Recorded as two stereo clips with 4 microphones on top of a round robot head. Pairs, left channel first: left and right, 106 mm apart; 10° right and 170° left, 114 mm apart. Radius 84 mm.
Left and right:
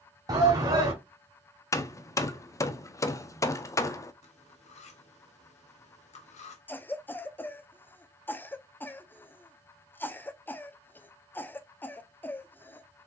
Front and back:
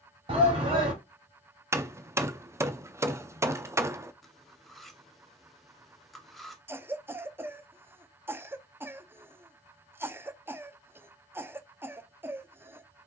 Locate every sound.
0.3 s a shout: 145° right, 2 m
1.7 s hammering: 125° left, 0.6 m
4.2 s cutlery clinking: 80° left, 1.1 m
6.7 s a cough: 135° left, 0.6 m